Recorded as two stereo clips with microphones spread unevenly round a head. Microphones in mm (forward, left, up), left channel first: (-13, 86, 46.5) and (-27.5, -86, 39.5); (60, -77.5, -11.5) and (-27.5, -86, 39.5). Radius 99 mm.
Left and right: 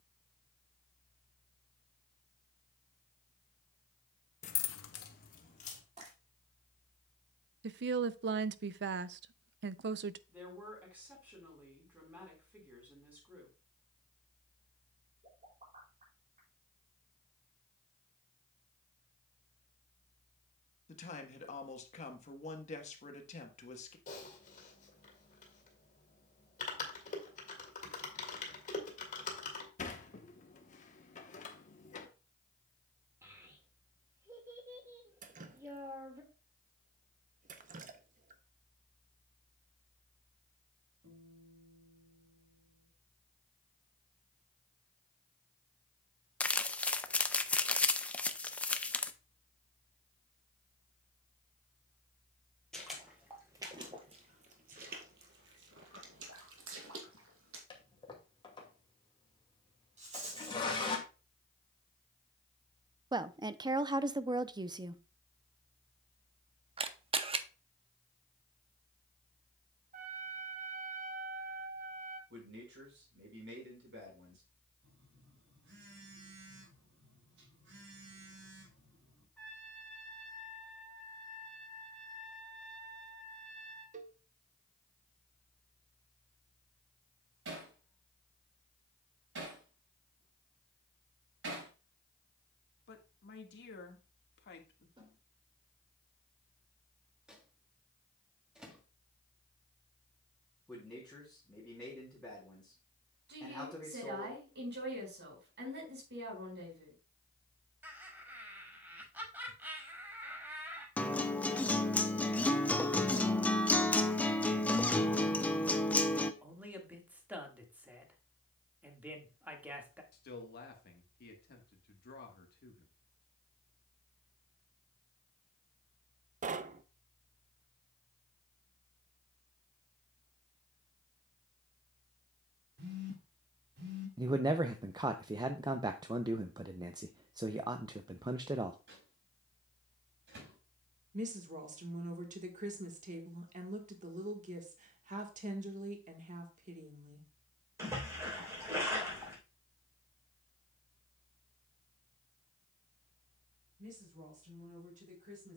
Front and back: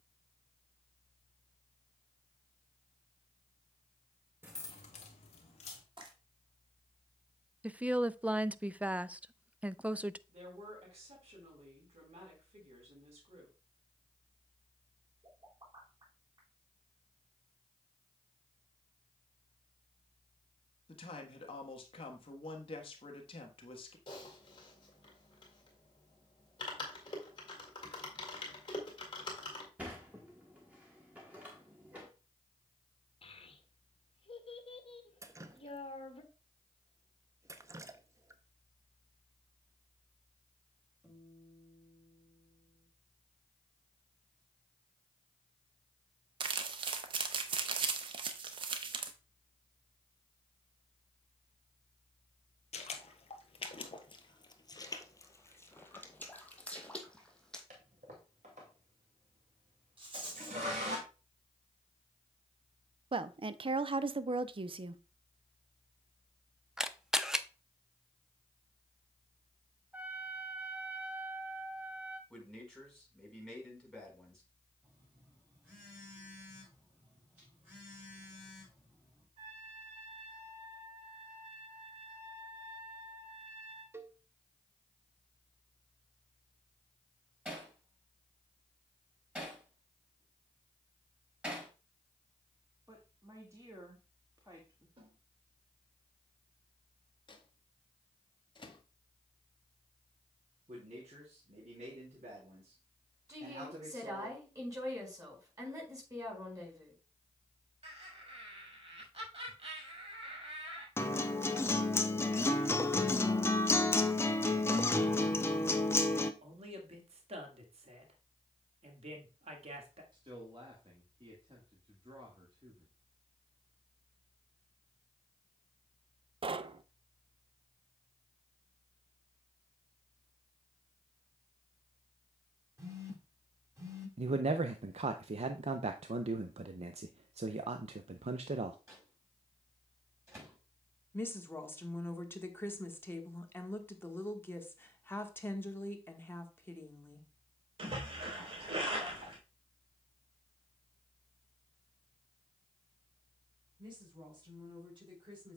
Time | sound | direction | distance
4.4 | keys jangling | 135° left | 0.6 m
6.0 | frying | 145° right | 2 m
7.6 | a woman speaking | 85° right | 0.5 m
10.3 | a woman speaking | 175° right | 4.5 m
15.2 | a pop | 140° right | 4 m
20.9 | a man speaking | 30° left | 1.2 m
24.1 | typing on a keyboard | 35° left | 1.9 m
29.8 | a sliding door | 125° left | 0.9 m
33.2 | a child speaking | 20° right | 1.8 m
35.2 | dripping | 140° right | 0.7 m
41.0 | a guitar | 95° right | 6 m
46.4 | crumpling | 170° left | 0.5 m
52.7 | footsteps | straight ahead | 1.5 m
57.7 | a toilet flushing | 150° left | 2 m
60.0 | a rattle | 140° right | 3.5 m
63.1 | a woman speaking | 140° right | 0.6 m
66.8 | a camera shutter | 55° right | 0.7 m
69.9 | a trumpet | 135° right | 1.5 m
72.3 | a man speaking | 75° right | 4.5 m
74.8 | a phone buzzing | 105° right | 6 m
79.4 | a trumpet | 175° left | 4 m
83.9 | a cowbell | 140° right | 0.7 m
87.5 | hammering | 100° right | 6 m
92.9 | a woman speaking | 110° left | 1.7 m
95.0 | a snare drum | 160° right | 2.5 m
97.3 | a microwave | 10° right | 1.2 m
100.7 | a man speaking | 170° left | 3 m
103.3 | a woman speaking | 120° right | 5 m
107.8 | laughter | 170° right | 5.5 m
111.0 | a guitar | 5° left | 0.7 m
116.4 | a man speaking | 175° right | 1.8 m
120.1 | a man speaking | 120° left | 1.4 m
126.4 | knocking | 140° right | 0.5 m
132.8 | a phone buzzing | 125° right | 1.9 m
134.2 | a man speaking | 160° right | 0.5 m
138.9 | a microwave | 115° right | 5.5 m
141.1 | a woman speaking | 50° right | 1.4 m
147.8 | a splash | 170° right | 3.5 m
153.8 | a woman speaking | 140° right | 4 m